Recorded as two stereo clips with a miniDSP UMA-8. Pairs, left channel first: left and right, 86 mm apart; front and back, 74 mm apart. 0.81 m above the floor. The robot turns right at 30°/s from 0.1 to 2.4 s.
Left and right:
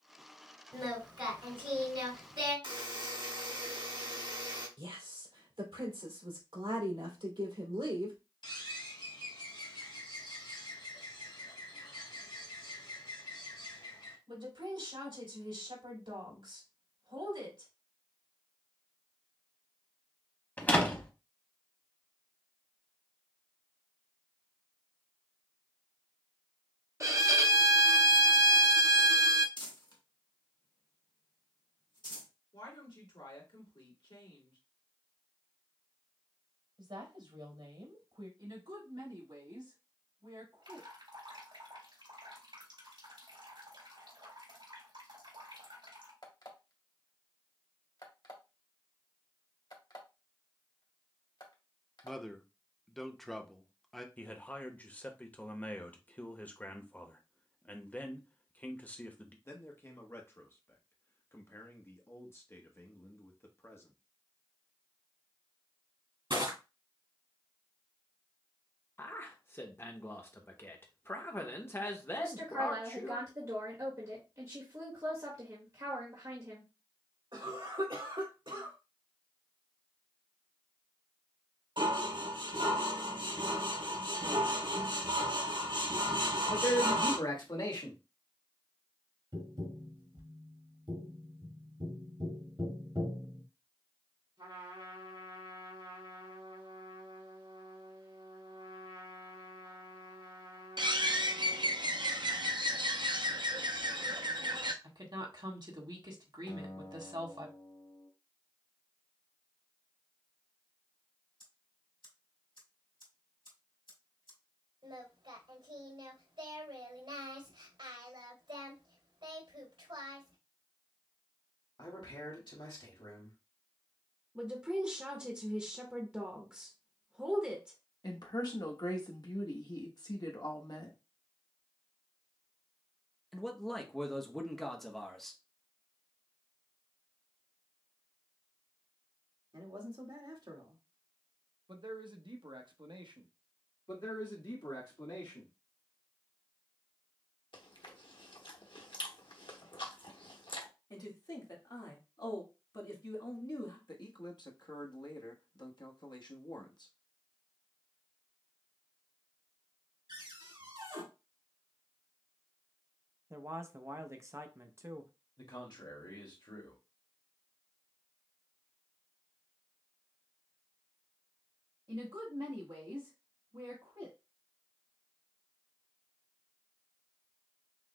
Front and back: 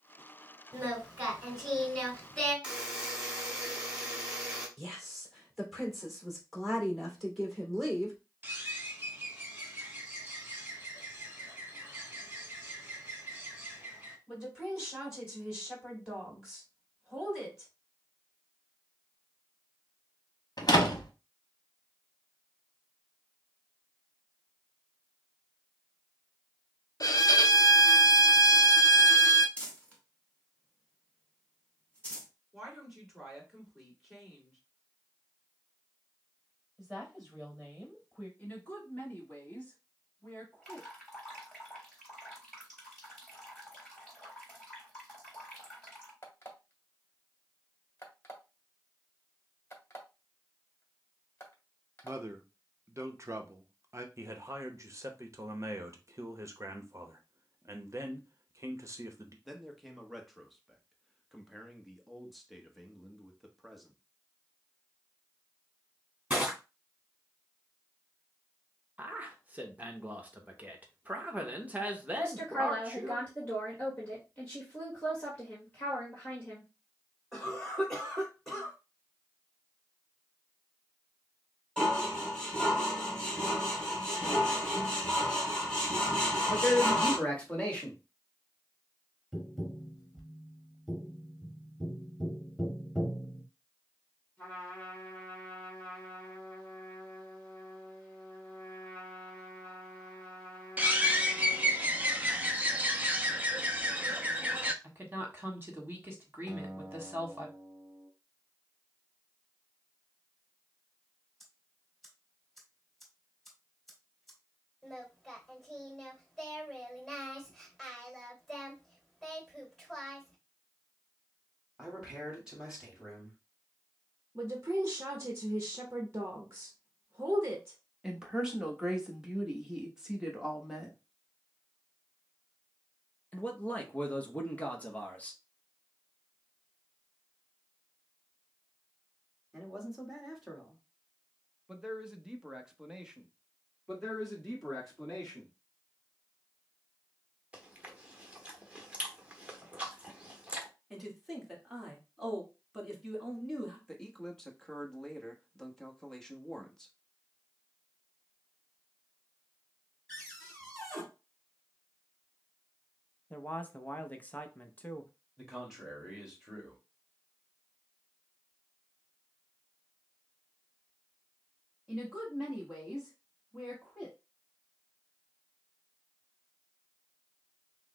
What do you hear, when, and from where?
0.7 s singing: 130° right, 3.5 m; by 2.5 s 80° right, 3.5 m
2.6 s a buzzer: 105° right, 1.8 m
4.8 s a woman speaking: 90° right, 2 m
8.4 s a bird: 115° left, 1.5 m
14.3 s a woman speaking: 100° right, 3 m
20.6 s a door slam: 20° left, 1.0 m
27.0 s a violin: 40° right, 0.6 m
29.6 s crumpling: 70° left, 1.4 m
32.5 s a woman speaking: 90° left, 1.9 m
36.8 s a woman speaking: 90° right, 3 m
38.4 s a woman speaking: 70° right, 2 m
40.6 s dripping: 90° right, 3.5 m
46.2 s an alarm clock: 55° left, 1.3 m
52.0 s a man speaking: 175° left, 0.7 m
54.2 s a man speaking: 155° left, 0.8 m
59.5 s a man speaking: 90° left, 0.9 m
66.3 s crushing: 105° right, 2 m
69.0 s a man speaking: 125° left, 0.9 m
72.2 s a woman speaking: 65° right, 1.4 m
77.3 s a cough: 85° right, 2.5 m
81.8 s dishes clattering: 85° right, 3.5 m
86.5 s a man speaking: 70° left, 1.5 m
89.3 s tapping: 95° right, 1.3 m
94.4 s a trumpet: 75° right, 2.5 m
100.8 s a bird: 115° right, 0.6 m
104.8 s a woman speaking: 120° right, 1.5 m
106.5 s a guitar: 100° left, 1.3 m
111.4 s ticking: 85° left, 2.5 m
114.8 s singing: 90° right, 3 m
121.8 s a man speaking: 100° left, 2 m
124.3 s a woman speaking: 160° right, 0.9 m
128.0 s a woman speaking: 100° left, 1.2 m
133.3 s a man speaking: 5° left, 0.8 m
139.5 s a man speaking: 95° right, 1.7 m
141.7 s a man speaking: 100° right, 0.8 m
143.9 s a man speaking: 85° left, 1.5 m
147.5 s chewing: 110° left, 0.9 m
150.9 s a man speaking: 90° left, 1.5 m
153.9 s a man speaking: 80° left, 1.0 m
160.1 s a cupboard door: 90° right, 3 m
163.3 s a man speaking: 55° right, 0.7 m
165.4 s a man speaking: 95° left, 1.8 m
171.9 s a woman speaking: 95° right, 1.2 m